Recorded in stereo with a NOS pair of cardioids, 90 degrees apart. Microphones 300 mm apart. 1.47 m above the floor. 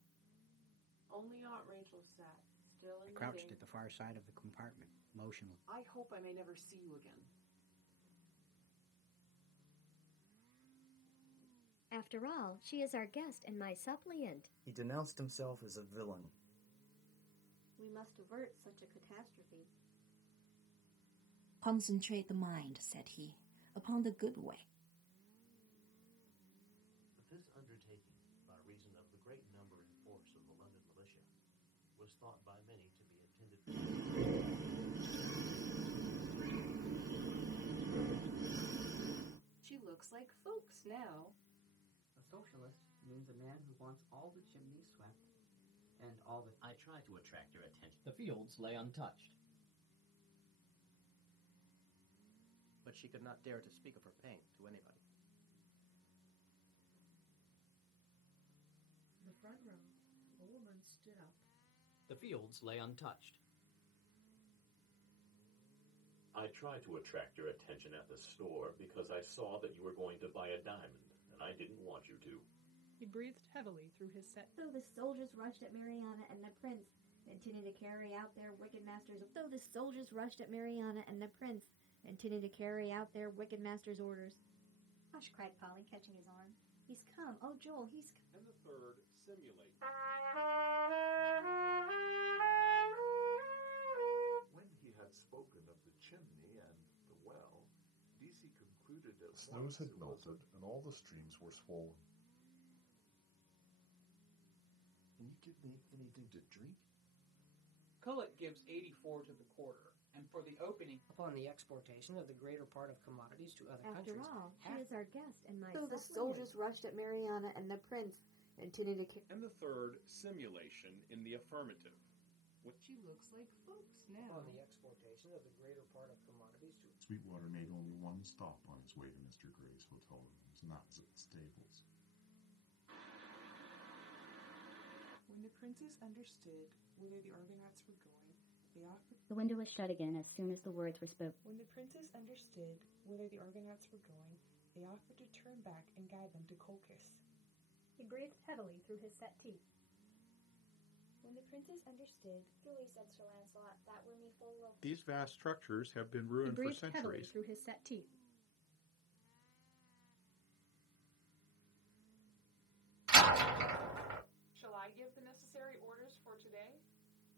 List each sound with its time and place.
1.1 s a woman speaking: 55° right, 2 m
3.1 s a man speaking: 35° right, 0.6 m
5.7 s a woman speaking: 55° right, 2.5 m
11.9 s a woman speaking: 30° left, 0.5 m
14.7 s a man speaking: 10° right, 1.1 m
17.8 s a woman speaking: 65° right, 2.0 m
21.6 s a woman speaking: 30° right, 0.6 m
27.2 s a man speaking: 60° right, 3 m
33.7 s breathing: 35° right, 2.5 m
39.6 s a woman speaking: 50° right, 1.8 m
42.2 s a man speaking: 70° right, 3 m
46.6 s a man speaking: 70° right, 3 m
48.0 s a man speaking: 15° right, 1.3 m
52.9 s a man speaking: 55° right, 0.8 m
59.2 s a woman speaking: 40° right, 3 m
62.1 s a man speaking: 70° left, 1.0 m
66.3 s a man speaking: 50° right, 2.5 m
73.0 s a woman speaking: 35° right, 0.6 m
74.6 s a woman speaking: 45° right, 1.3 m
79.3 s a woman speaking: 40° right, 0.7 m
85.1 s a woman speaking: 60° right, 1.9 m
88.3 s a man speaking: 65° right, 2.5 m
89.8 s a trumpet: 55° right, 2.5 m
94.5 s a man speaking: 45° right, 1.9 m
99.3 s a man speaking: 15° right, 1.2 m
105.2 s a man speaking: 60° right, 1.5 m
108.0 s a woman speaking: 60° right, 2 m
111.1 s a man speaking: 65° right, 1.0 m
113.8 s a woman speaking: 40° right, 0.7 m
115.7 s a woman speaking: 15° right, 1.0 m
119.3 s a man speaking: 30° right, 0.9 m
122.8 s a woman speaking: 25° right, 1.9 m
124.2 s a man speaking: 50° right, 2.5 m
127.0 s a man speaking: 60° left, 1.1 m
132.9 s boiling: 50° right, 1.3 m
135.3 s a woman speaking: 55° right, 1.4 m
139.3 s a woman speaking: 5° left, 0.6 m
141.4 s a woman speaking: 20° right, 1.4 m
148.0 s a woman speaking: 5° right, 1.1 m
151.2 s a woman speaking: 20° left, 0.9 m
152.6 s a woman speaking: 55° right, 2.5 m
154.8 s a man speaking: 50° left, 0.7 m
156.4 s a woman speaking: 35° right, 0.9 m
163.1 s a door slam: 65° right, 3 m
164.6 s a woman speaking: 60° right, 3 m